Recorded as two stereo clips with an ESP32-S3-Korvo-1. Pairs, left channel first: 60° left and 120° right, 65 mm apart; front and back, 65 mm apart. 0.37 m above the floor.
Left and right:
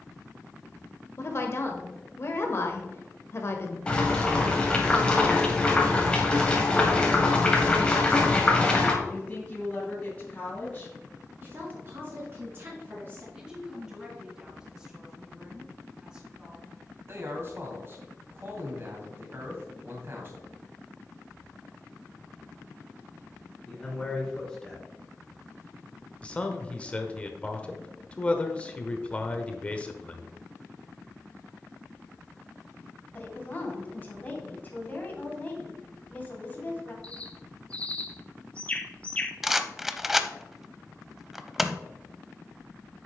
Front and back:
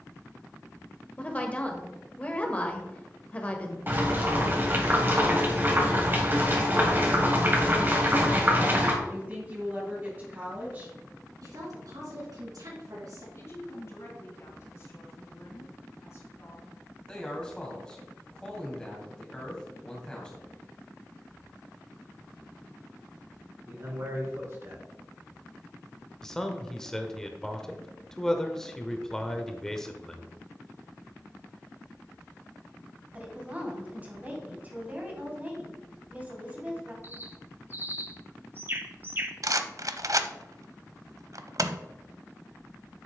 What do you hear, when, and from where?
1.2 s a woman speaking: 55° left, 1.5 m
3.9 s boiling: 130° left, 2.5 m
9.0 s a woman speaking: 125° left, 2.5 m
11.4 s a woman speaking: 175° right, 5 m
13.3 s a woman speaking: 40° right, 4.5 m
17.1 s a man speaking: 75° right, 2.5 m
23.7 s a man speaking: 140° left, 4 m
26.2 s a man speaking: 70° left, 1.1 m
33.1 s a woman speaking: 120° left, 3 m
37.0 s a bird: 130° left, 1.0 m
39.4 s a rattle: 155° left, 0.6 m